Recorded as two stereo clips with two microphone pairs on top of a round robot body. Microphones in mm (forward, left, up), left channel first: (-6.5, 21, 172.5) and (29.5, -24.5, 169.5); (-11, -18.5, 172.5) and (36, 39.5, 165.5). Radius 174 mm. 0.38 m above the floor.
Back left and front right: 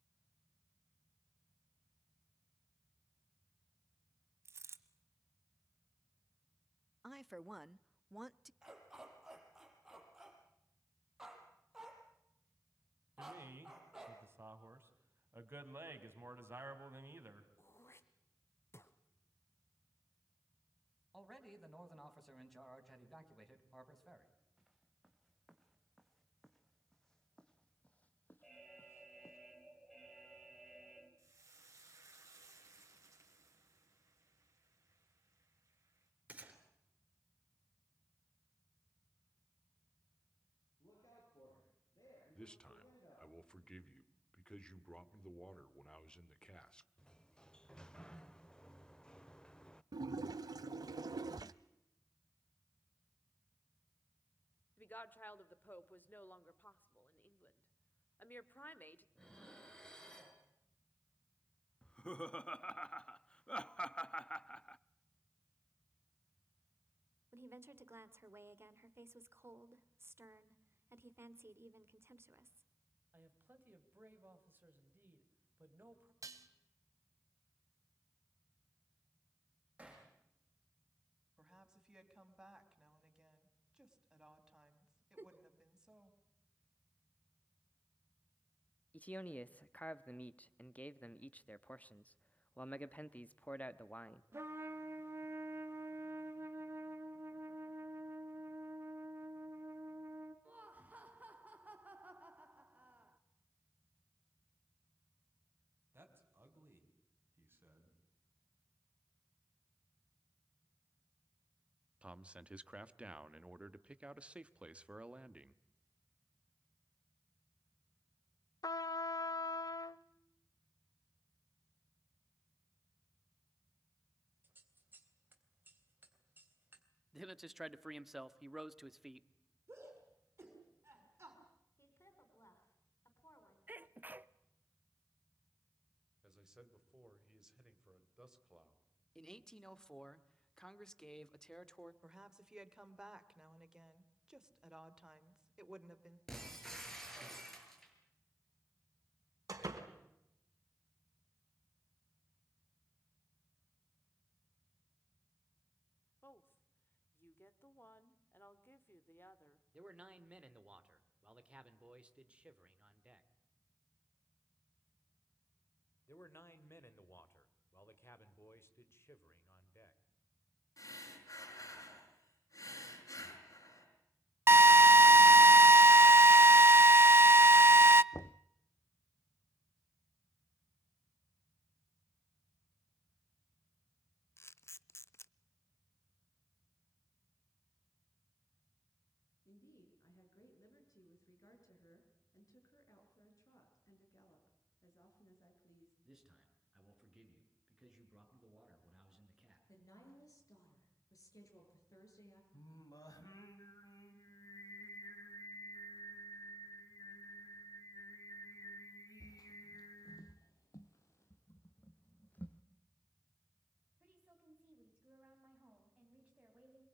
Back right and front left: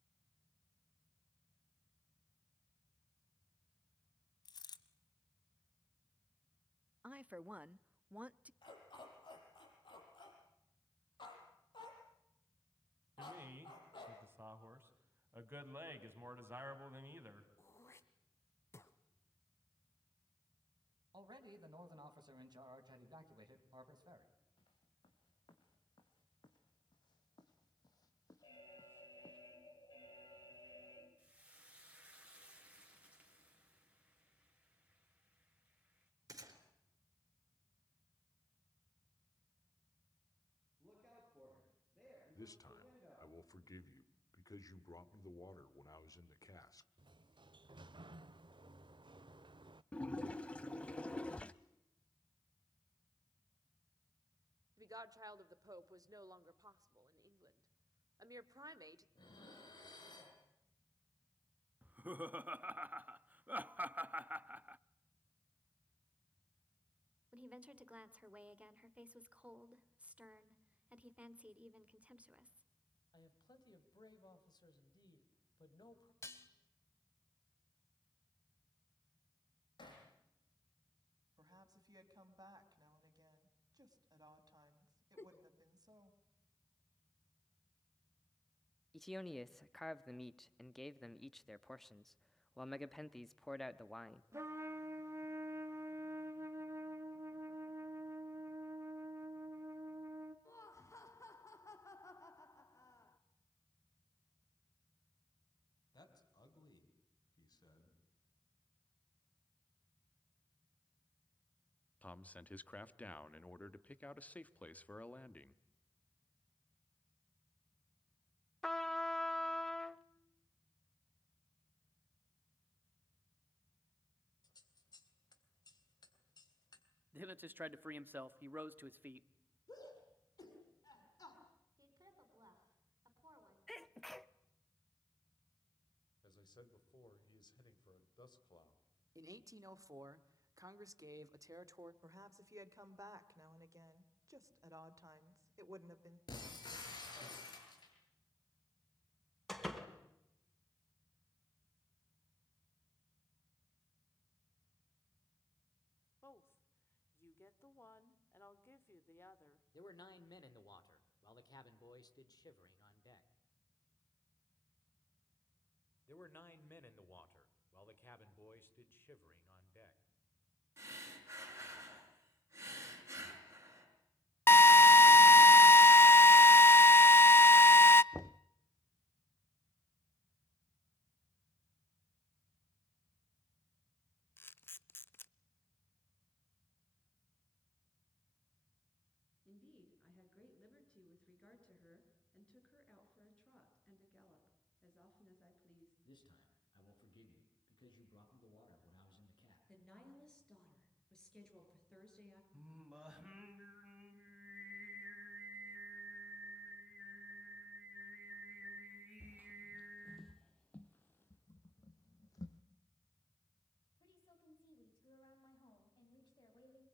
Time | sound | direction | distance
4.5 | a dropped coin | 100° right | 0.9 m
7.0 | a woman speaking | 25° left | 0.8 m
8.6 | a dog barking | 135° right | 6 m
13.2 | a man speaking | 5° right | 3.5 m
17.6 | throat clearing | 175° left | 1.1 m
21.1 | a man speaking | 40° left | 3.5 m
24.6 | footsteps | 135° right | 3.5 m
28.4 | an alarm | 145° right | 5.5 m
31.2 | frying | 20° right | 3.5 m
36.3 | a gunshot | 10° left | 4 m
40.8 | a man speaking | 145° left | 10 m
42.4 | a man speaking | 160° right | 1.9 m
47.0 | a sliding door | 50° left | 0.5 m
49.9 | a splash | 55° right | 0.6 m
54.8 | a woman speaking | 70° left | 1.6 m
59.1 | dishes clattering | 155° right | 5.5 m
61.8 | laughter | 65° left | 0.8 m
67.3 | a woman speaking | 15° right | 2.0 m
73.1 | a man speaking | 105° right | 3.5 m
76.2 | dishes clattering | 75° right | 2.5 m
79.8 | hammering | 120° right | 10 m
81.4 | a woman speaking | 25° left | 3.5 m
85.2 | a giggle | 85° right | 1.4 m
88.9 | a man speaking | 135° left | 1.1 m
94.3 | a trumpet | 5° right | 2 m
100.5 | laughter | 100° right | 1.7 m
105.9 | a man speaking | 105° right | 5 m
112.0 | a man speaking | 75° right | 1.3 m
118.6 | a trumpet | 145° left | 0.5 m
124.4 | scissors | 105° right | 3.5 m
127.1 | a man speaking | 25° left | 1.4 m
129.7 | a shout | 100° right | 6 m
131.8 | a woman speaking | 85° left | 5 m
133.7 | a sneeze | 35° right | 1.2 m
136.2 | a man speaking | 130° right | 3 m
139.2 | a man speaking | 50° left | 1.8 m
142.0 | a woman speaking | 20° left | 2.5 m
146.3 | breaking glass | 150° right | 7 m
149.5 | a door slam | 40° right | 3.5 m
156.2 | a woman speaking | 175° left | 2 m
159.7 | a man speaking | 120° right | 2.5 m
166.1 | a man speaking | 170° left | 2 m
170.8 | breathing | 105° left | 6.5 m
174.5 | a drill | 75° right | 0.8 m
178.1 | knocking | 125° left | 0.6 m
184.4 | a camera shutter | 170° left | 0.5 m
189.4 | a woman speaking | 155° left | 7 m
196.1 | a man speaking | 135° right | 7 m
199.7 | a woman speaking | 150° left | 8.5 m
202.5 | singing | 130° left | 4.5 m
209.2 | footsteps | 115° left | 1.1 m
214.0 | a woman speaking | 120° right | 4 m